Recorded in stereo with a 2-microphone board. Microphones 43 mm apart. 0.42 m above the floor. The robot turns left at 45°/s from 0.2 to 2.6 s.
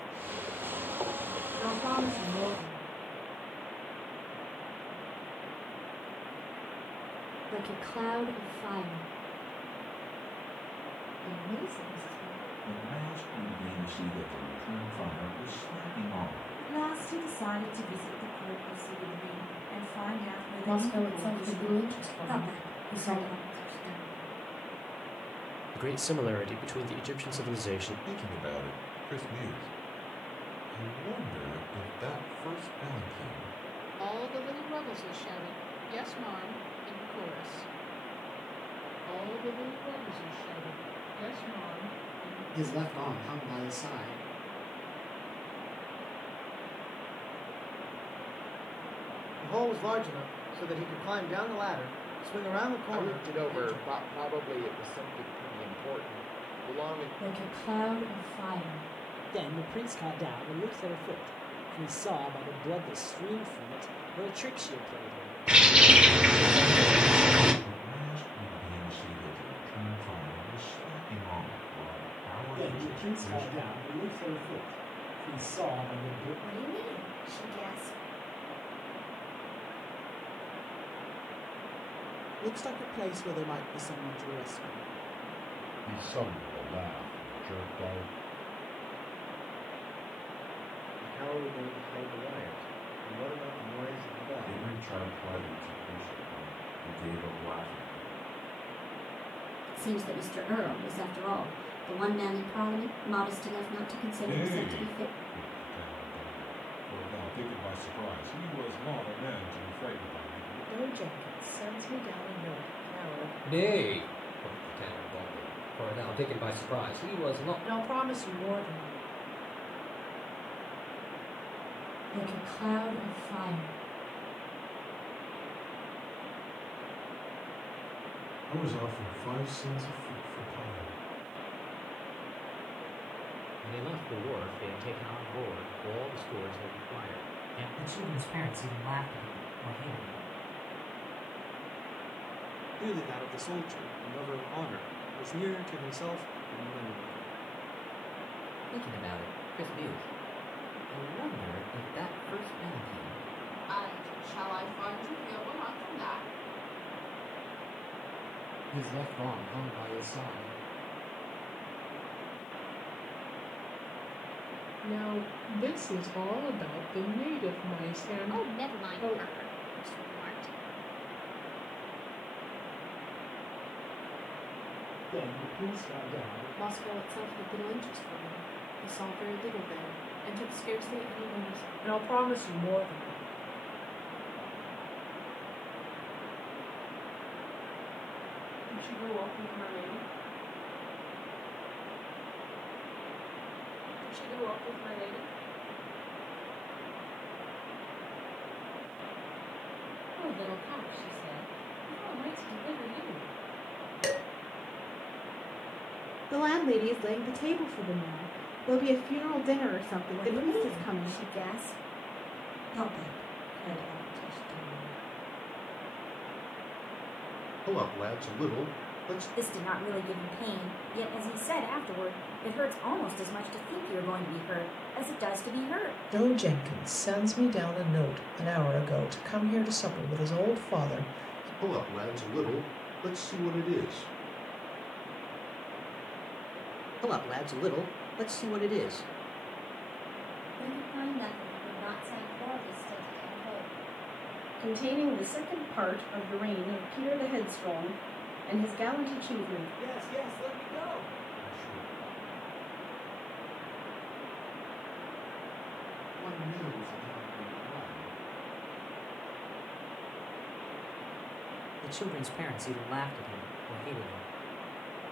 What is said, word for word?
要放什么？Like a cloud of fire. Amazing. The magical energy that the return fire was snapping off. Last, he decided to visit the purple city ring and find out where the The great similarity between the Egyptian civilization. Thinking about it, Chris mused. I wonder if that first Valentine. All the little Ruggleses shouted, "Yes, Mom," in chorus. All the little Ruggleses shouted, "Yes, Mom." His left arm hung by his side. The hole was large enough so that he could climb down the ladder, swing around the corner. I looked it over. Probably it was something pretty important. Belonging like a cloud of fire. Then the prince got down and looked at her foot, and he saw by the blood that streamed from it what a trick she had played him. Then the prince got down and looked at her foot, and he saw by the blood. What do you mean? She gasped. Looks like a place where there might be someone to rescue. He sung with a laugh, jerked out. How are we going to play the wires? And what about the noise of the bell? Henry tried quietly to push it on and gave up laughing. It seems that Mister Earl is, after all, the one man in Parliament modest enough not to consider hey. himself to be fit. Well, now, taken by surprise, he was not a man to be frightened by. No jacket sends me down a note an hour. Nay, quoth the Canon boldly, for now taken by surprise, he was not. And I'll promise you more than that. Like a cloud of fire. I was offered five cents a foot for pie. When they left the wharf, they had taken on board all the stores they required. And the children's parents even laughed at him or hated him. Clearly that of the soldier, a lover of honor, was nearer to himself than the money. Thinking about it, Chris mused. I wonder if that first Valentine. And shall I find you here when I come back? His left arm hung by his side. Now, this is all about the native mice and... Oh, never mind, oh. Parker, Mister Remarked. Then the prince got down. Moscow itself had little interest for him. He saw very little there, and took scarcely any notice. And I'll promise you more than that. And she grew up in her name. She grew up with my lady. Oh, little cat, she said. How am I to deliver you? The landlady is laying the table for them now. There'll be a funeral dinner or something. The priest is coming. She gasped. Papa, cried Albertus Dunbar. Pull up, lads, a little. Let's... This did not really give him pain, yet as he said afterward, it hurts almost as much to think you're going to be hurt as it does to be hurt. Joe Jenkins sends me down a note an hour ago to come here to supper with his old father. Pull up, lads, a little. Let's see what it is. Pull up, lads, a little. Let's see what it is. They could find nothing, but not sound horribly stilted and cold. Containing the second part of the reign of Peter the Headstrong and his gallant achievement. Yes, yes, let me go. One knows about the The children's parents either laughed at him or hated him.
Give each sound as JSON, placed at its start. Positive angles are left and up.
{"t": 1.6, "sound": "a woman speaking", "azimuth_deg": -30, "distance_m": 1.9}
{"t": 7.5, "sound": "a woman speaking", "side_deg": -25, "distance_m": 1.0}
{"t": 11.2, "sound": "a woman speaking", "side_deg": 35, "distance_m": 2.0}
{"t": 12.7, "sound": "a man speaking", "side_deg": 65, "distance_m": 3.0}
{"t": 16.6, "sound": "a woman speaking", "side_deg": 65, "distance_m": 3.5}
{"t": 20.6, "sound": "a woman speaking", "side_deg": 45, "distance_m": 2.5}
{"t": 22.3, "sound": "a woman speaking", "side_deg": -55, "distance_m": 3.0}
{"t": 25.8, "sound": "a man speaking", "side_deg": -5, "distance_m": 0.9}
{"t": 28.1, "sound": "a man speaking", "side_deg": -10, "distance_m": 1.3}
{"t": 34.0, "sound": "a woman speaking", "side_deg": -15, "distance_m": 1.0}
{"t": 39.1, "sound": "a woman speaking", "side_deg": 0, "distance_m": 1.5}
{"t": 42.5, "sound": "a man speaking", "side_deg": -10, "distance_m": 3.5}
{"t": 49.4, "sound": "a man speaking", "side_deg": -25, "distance_m": 1.1}
{"t": 52.9, "sound": "a woman speaking", "side_deg": -30, "distance_m": 0.9}
{"t": 57.2, "sound": "a woman speaking", "side_deg": 15, "distance_m": 2.0}
{"t": 59.3, "sound": "a man speaking", "side_deg": -15, "distance_m": 0.7}
{"t": 65.5, "sound": "a bird", "side_deg": -20, "distance_m": 1.3}
{"t": 67.6, "sound": "a man speaking", "side_deg": 25, "distance_m": 3.5}
{"t": 72.6, "sound": "a man speaking", "side_deg": -70, "distance_m": 2.5}
{"t": 76.4, "sound": "a woman speaking", "side_deg": 0, "distance_m": 4.5}
{"t": 82.4, "sound": "a woman speaking", "side_deg": -5, "distance_m": 0.8}
{"t": 85.9, "sound": "a man speaking", "side_deg": -40, "distance_m": 1.4}
{"t": 91.0, "sound": "a man speaking", "side_deg": -30, "distance_m": 1.1}
{"t": 94.5, "sound": "a man speaking", "side_deg": -50, "distance_m": 2.0}
{"t": 99.7, "sound": "a woman speaking", "side_deg": 0, "distance_m": 4.0}
{"t": 104.2, "sound": "a man speaking", "side_deg": 65, "distance_m": 2.0}
{"t": 110.7, "sound": "a woman speaking", "side_deg": -40, "distance_m": 1.2}
{"t": 113.5, "sound": "a man speaking", "side_deg": 40, "distance_m": 1.7}
{"t": 117.7, "sound": "a woman speaking", "side_deg": -10, "distance_m": 1.7}
{"t": 122.1, "sound": "a woman speaking", "side_deg": -15, "distance_m": 3.5}
{"t": 128.5, "sound": "a man speaking", "side_deg": 0, "distance_m": 4.5}
{"t": 133.6, "sound": "a man speaking", "side_deg": -25, "distance_m": 1.0}
{"t": 137.8, "sound": "a man speaking", "side_deg": -70, "distance_m": 4.0}
{"t": 142.8, "sound": "a man speaking", "side_deg": 10, "distance_m": 0.9}
{"t": 148.7, "sound": "a man speaking", "side_deg": 35, "distance_m": 1.2}
{"t": 153.7, "sound": "a woman speaking", "side_deg": 0, "distance_m": 4.5}
{"t": 158.7, "sound": "a man speaking", "side_deg": -50, "distance_m": 2.5}
{"t": 164.8, "sound": "a woman speaking", "side_deg": 20, "distance_m": 1.2}
{"t": 168.3, "sound": "a woman speaking", "side_deg": 20, "distance_m": 1.2}
{"t": 175.1, "sound": "a man speaking", "side_deg": 25, "distance_m": 1.8}
{"t": 176.6, "sound": "a woman speaking", "side_deg": 30, "distance_m": 1.4}
{"t": 181.8, "sound": "a woman speaking", "side_deg": 45, "distance_m": 1.5}
{"t": 188.7, "sound": "a woman speaking", "side_deg": 40, "distance_m": 2.0}
{"t": 194.0, "sound": "a woman speaking", "side_deg": 10, "distance_m": 1.3}
{"t": 200.2, "sound": "a woman speaking", "side_deg": -55, "distance_m": 2.0}
{"t": 204.0, "sound": "dishes clattering", "side_deg": 0, "distance_m": 2.0}
{"t": 206.3, "sound": "a woman speaking", "side_deg": 20, "distance_m": 0.9}
{"t": 210.2, "sound": "a woman speaking", "side_deg": 55, "distance_m": 1.6}
{"t": 212.7, "sound": "a woman speaking", "side_deg": 10, "distance_m": 3.0}
{"t": 217.7, "sound": "a man speaking", "side_deg": 30, "distance_m": 1.5}
{"t": 219.4, "sound": "a woman speaking", "side_deg": 50, "distance_m": 1.3}
{"t": 226.1, "sound": "a woman speaking", "side_deg": 0, "distance_m": 1.4}
{"t": 231.6, "sound": "a man speaking", "side_deg": -10, "distance_m": 1.3}
{"t": 237.0, "sound": "a man speaking", "side_deg": 20, "distance_m": 0.7}
{"t": 240.6, "sound": "a woman speaking", "side_deg": -65, "distance_m": 3.0}
{"t": 244.6, "sound": "a woman speaking", "side_deg": -40, "distance_m": 2.5}
{"t": 249.8, "sound": "a man speaking", "side_deg": 5, "distance_m": 1.2}
{"t": 256.2, "sound": "a man speaking", "side_deg": 65, "distance_m": 4.0}
{"t": 261.8, "sound": "a man speaking", "side_deg": 5, "distance_m": 1.0}